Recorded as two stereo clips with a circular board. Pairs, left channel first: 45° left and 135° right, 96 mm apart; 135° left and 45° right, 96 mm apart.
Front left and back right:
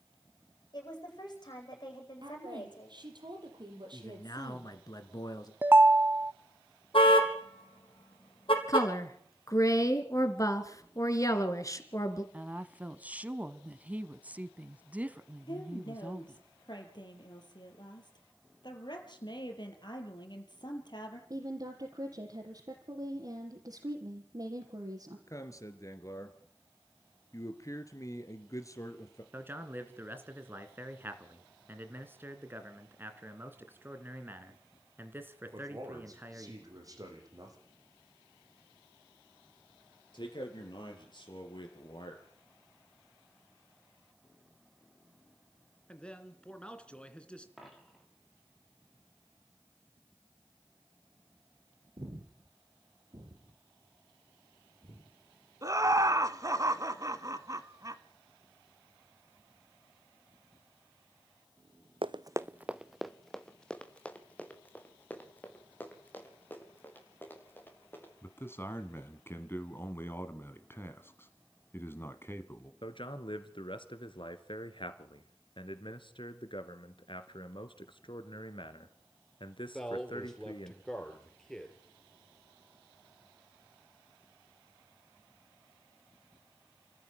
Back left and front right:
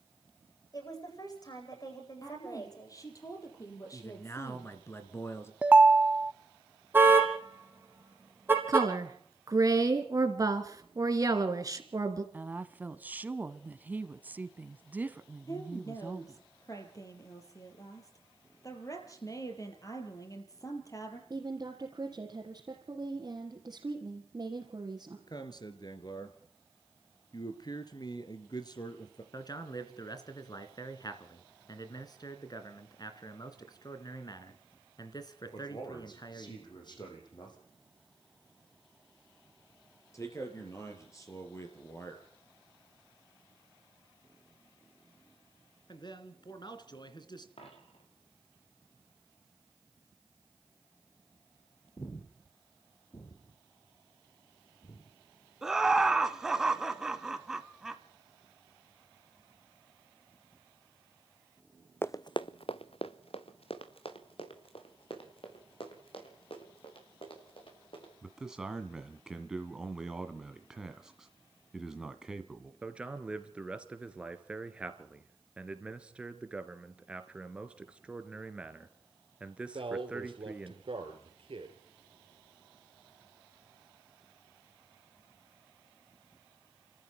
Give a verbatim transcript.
It was the first time that they had been separated. She told the queen what she had seen. Even now, my blood boils. Color, gray or buff or yellowish or blue. And I felt sure that he would see things differently when he was older, cried Dame Ilse at last. The wretch may have been idling in some tavern. Even Doctor Critchett had respectfully and discreetly made inquiries on. Come, said Danglars. You appear to me a good sort of... So John lived the rest of his life very happily, and administered the government after a most extraordinary manner, and this for but thirty-three entire years. Seemed to have studied nothing. Take out your knives and saw away at the wire. And then poor Mountjoy has dis... This Iron Man can do only automatic tasks. It is not capable. So John lived the rest of his life very happily, and administered the government after a most extraordinary manner, and this Bell for thirty-three years. To guard the kid.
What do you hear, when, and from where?
0.7 s a woman speaking: 90° left, 9.5 m
2.2 s a woman speaking: 175° right, 6 m
3.9 s a man speaking: 80° left, 2.5 m
5.6 s a ringtone: 100° right, 0.5 m
6.9 s a car horn: 25° left, 4 m
8.7 s a woman speaking: 5° right, 3 m
12.3 s a woman speaking: 85° right, 1.0 m
15.5 s a woman speaking: 80° left, 5 m
21.3 s a woman speaking: 95° right, 4 m
25.3 s a man speaking: 95° left, 2.5 m
29.3 s a man speaking: 165° left, 2.5 m
35.5 s a man speaking: 175° left, 7.5 m
40.1 s a man speaking: 80° left, 4 m
45.9 s a man speaking: 120° left, 2.5 m
47.6 s a dropped coin: 135° left, 6.5 m
52.0 s breathing: 175° right, 3 m
55.6 s laughter: 125° right, 1.2 m
62.0 s running footsteps: 160° right, 0.7 m; by 68.1 s 115° left, 9 m
68.2 s a man speaking: 30° left, 1.3 m
72.8 s a man speaking: 30° left, 2 m
79.7 s a man speaking: 40° right, 4.5 m